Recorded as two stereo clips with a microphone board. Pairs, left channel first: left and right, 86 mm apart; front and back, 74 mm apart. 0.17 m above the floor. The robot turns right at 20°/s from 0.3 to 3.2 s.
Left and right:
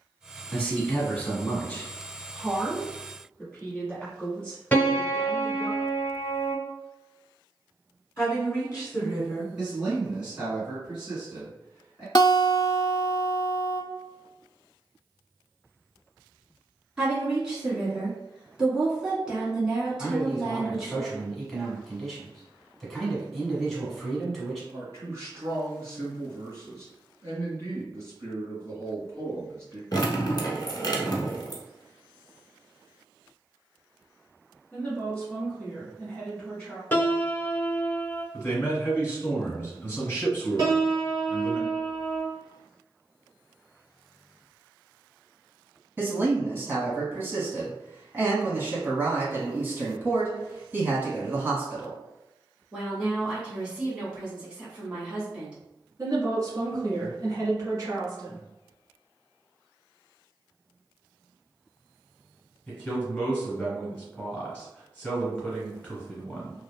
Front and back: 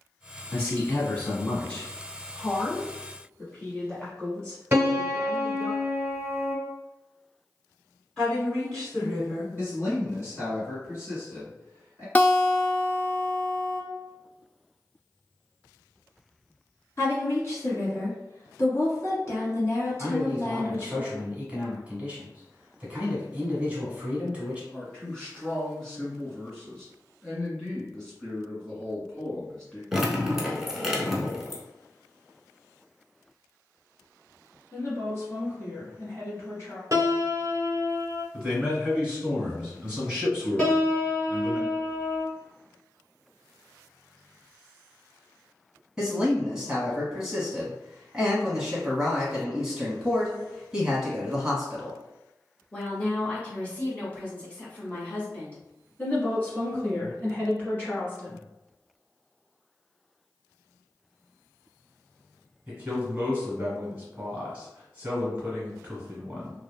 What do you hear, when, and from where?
0.5 s a man speaking: 30° left, 1.2 m; by 1.9 s 55° left, 1.2 m
2.4 s a woman speaking: 15° left, 1.2 m; by 5.7 s 35° left, 1.2 m
4.7 s a piano: 150° left, 1.1 m
8.2 s a woman speaking: 60° left, 1.6 m
9.6 s a man speaking: 20° right, 1.8 m
12.2 s a guitar: 65° left, 0.7 m
17.0 s a woman speaking: 15° right, 1.3 m
20.0 s a man speaking: 175° left, 1.0 m
24.7 s a man speaking: 75° right, 1.9 m
29.9 s dripping: 95° left, 0.8 m
34.7 s a woman speaking: 20° left, 1.3 m
36.9 s a piano: 155° left, 0.5 m
38.3 s a man speaking: 115° left, 1.6 m
40.6 s a piano: 60° right, 1.8 m
46.0 s a man speaking: 110° right, 1.1 m
52.7 s a woman speaking: 35° right, 1.2 m
56.0 s a woman speaking: 60° right, 1.6 m
62.7 s a man speaking: 135° left, 1.5 m